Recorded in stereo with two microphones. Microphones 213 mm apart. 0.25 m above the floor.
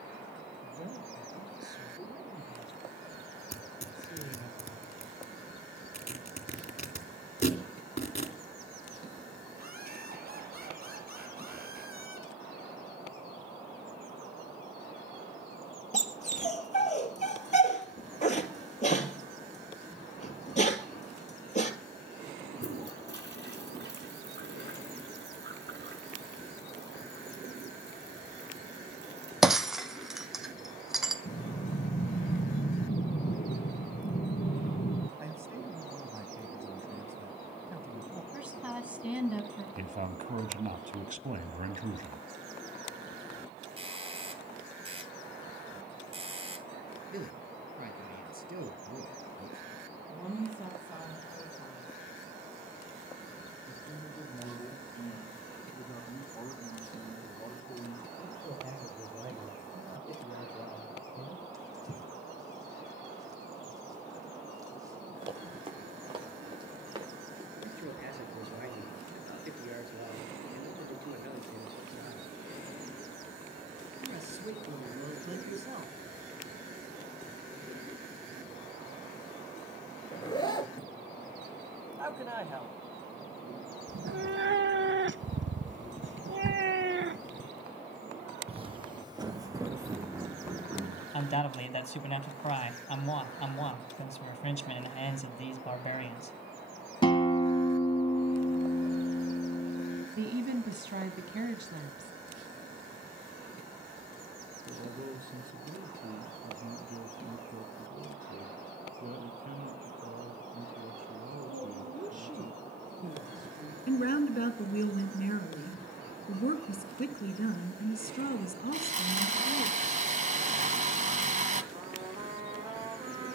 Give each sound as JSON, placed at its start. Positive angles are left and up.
{"t": 0.6, "sound": "a man speaking", "side_deg": -35, "distance_m": 4.0}
{"t": 3.5, "sound": "tearing paper", "side_deg": 35, "distance_m": 3.0}
{"t": 9.5, "sound": "laughter", "side_deg": -45, "distance_m": 6.0}
{"t": 15.9, "sound": "a dog barking", "side_deg": 35, "distance_m": 2.5}
{"t": 22.5, "sound": "a toilet flushing", "side_deg": -60, "distance_m": 3.5}
{"t": 29.4, "sound": "breaking glass", "side_deg": 0, "distance_m": 1.8}
{"t": 31.2, "sound": "breathing", "side_deg": 50, "distance_m": 0.8}
{"t": 35.2, "sound": "a man speaking", "side_deg": -10, "distance_m": 1.7}
{"t": 38.3, "sound": "a woman speaking", "side_deg": -5, "distance_m": 2.0}
{"t": 39.8, "sound": "a man speaking", "side_deg": -35, "distance_m": 1.5}
{"t": 43.8, "sound": "a doorbell", "side_deg": -25, "distance_m": 2.5}
{"t": 47.1, "sound": "a man speaking", "side_deg": -45, "distance_m": 2.0}
{"t": 50.1, "sound": "a woman speaking", "side_deg": -10, "distance_m": 7.5}
{"t": 53.7, "sound": "a man speaking", "side_deg": 10, "distance_m": 7.5}
{"t": 58.2, "sound": "a man speaking", "side_deg": -20, "distance_m": 7.0}
{"t": 61.5, "sound": "a drawer", "side_deg": -15, "distance_m": 8.0}
{"t": 65.2, "sound": "running footsteps", "side_deg": -25, "distance_m": 6.0}
{"t": 67.6, "sound": "a man speaking", "side_deg": -55, "distance_m": 5.5}
{"t": 74.0, "sound": "a man speaking", "side_deg": -35, "distance_m": 2.5}
{"t": 80.1, "sound": "a zipper", "side_deg": 20, "distance_m": 2.5}
{"t": 82.0, "sound": "a man speaking", "side_deg": -10, "distance_m": 1.1}
{"t": 83.9, "sound": "a cat meowing", "side_deg": -65, "distance_m": 0.5}
{"t": 88.5, "sound": "footsteps", "side_deg": -30, "distance_m": 0.6}
{"t": 91.1, "sound": "a man speaking", "side_deg": 30, "distance_m": 2.0}
{"t": 97.0, "sound": "a guitar", "side_deg": 25, "distance_m": 1.7}
{"t": 100.2, "sound": "a woman speaking", "side_deg": -50, "distance_m": 1.5}
{"t": 104.7, "sound": "a man speaking", "side_deg": -45, "distance_m": 2.5}
{"t": 111.5, "sound": "a woman speaking", "side_deg": -40, "distance_m": 7.0}
{"t": 113.9, "sound": "a woman speaking", "side_deg": 45, "distance_m": 2.5}
{"t": 118.7, "sound": "sawing", "side_deg": -35, "distance_m": 2.0}
{"t": 121.7, "sound": "a trumpet", "side_deg": -25, "distance_m": 9.5}